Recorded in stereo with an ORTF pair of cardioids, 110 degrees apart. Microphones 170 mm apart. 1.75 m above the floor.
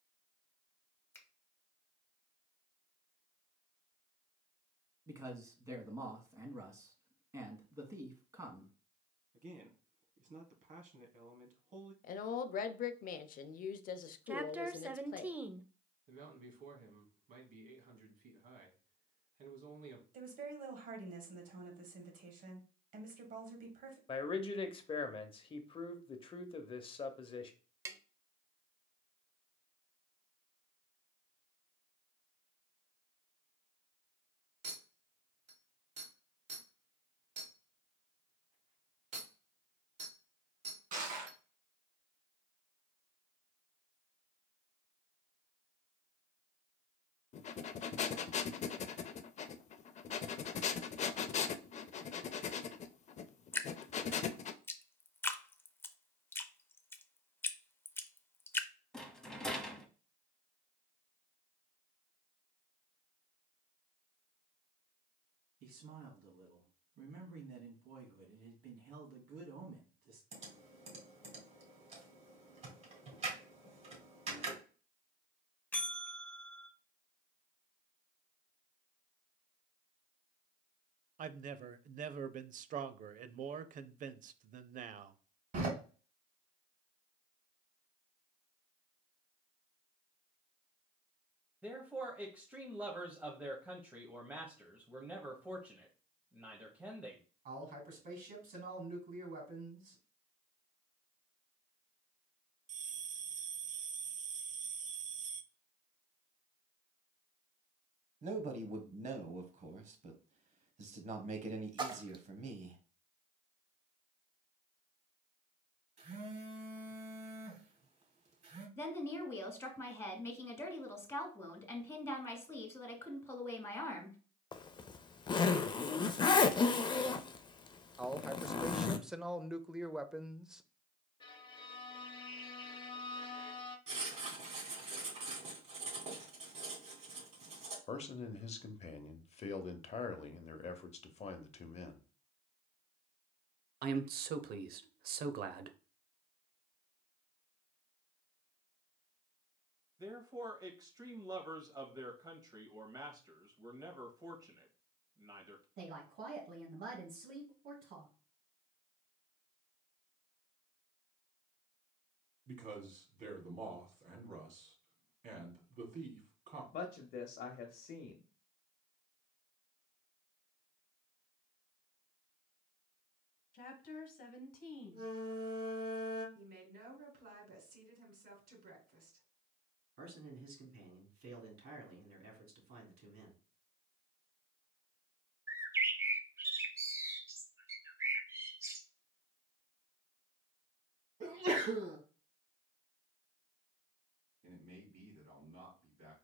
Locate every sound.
1.1 s a finger snap: 15° left, 1.7 m
5.1 s a man speaking: 20° right, 1.8 m
9.3 s a man speaking: 50° right, 1.7 m
12.0 s a woman speaking: 60° left, 0.6 m
14.3 s a woman speaking: 10° right, 0.6 m
16.1 s a man speaking: 60° right, 2.5 m
20.1 s a woman speaking: 55° right, 1.9 m
24.1 s a man speaking: 35° left, 0.9 m
27.9 s tapping: 20° right, 0.6 m
34.6 s a clink: 50° right, 2.5 m
40.9 s crushing: 55° right, 1.9 m
47.3 s breathing: 45° left, 0.5 m
53.5 s dripping: 15° left, 0.5 m
58.9 s a rattle: 5° left, 1.1 m
65.6 s a man speaking: 70° right, 2.5 m
70.3 s typing on a keyboard: 45° right, 2.5 m
75.7 s a bell: 10° left, 0.9 m
81.2 s a man speaking: 50° right, 0.6 m
85.5 s a door slam: 55° right, 3 m
91.6 s a man speaking: 10° right, 1.2 m
97.5 s a man speaking: 60° right, 3.5 m
102.7 s a bell: 50° right, 0.6 m
108.2 s a man speaking: 45° right, 1.5 m
111.8 s a splash: 25° right, 0.9 m
116.0 s a phone buzzing: 45° right, 3 m
118.8 s a woman speaking: 15° left, 2.0 m
124.5 s a zipper: 30° left, 0.5 m
128.0 s a man speaking: 5° right, 0.6 m
131.2 s a violin: 30° left, 0.9 m
133.9 s writing: 45° right, 2.5 m
137.9 s a man speaking: 40° left, 0.9 m
143.8 s a man speaking: 65° right, 0.7 m
150.0 s a man speaking: 25° right, 1.7 m
155.8 s a woman speaking: 60° right, 2 m
162.5 s a man speaking: 50° right, 2.5 m
166.7 s a woman speaking: 70° left, 0.8 m
173.5 s a woman speaking: 60° left, 1.1 m
174.9 s a flute: 30° right, 2 m
176.3 s a woman speaking: 65° right, 3.5 m
180.0 s a man speaking: 70° right, 3.5 m
185.5 s a bird: 15° right, 0.9 m
191.2 s a sneeze: 50° right, 2.0 m
194.4 s a man speaking: 60° right, 2.5 m